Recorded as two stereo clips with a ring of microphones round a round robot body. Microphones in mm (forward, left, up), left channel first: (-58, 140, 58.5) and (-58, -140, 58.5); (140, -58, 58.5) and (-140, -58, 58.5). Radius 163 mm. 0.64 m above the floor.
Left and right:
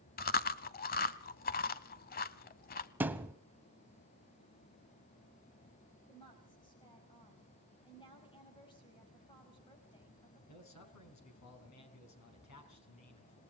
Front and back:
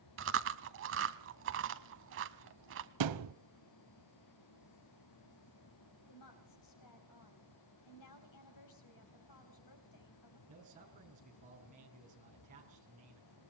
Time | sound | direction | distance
0.2 | chewing | 140° left | 0.7 m
3.0 | a thud | 175° right | 0.9 m
6.1 | a woman speaking | 15° left | 5 m
10.5 | a man speaking | 115° left | 6 m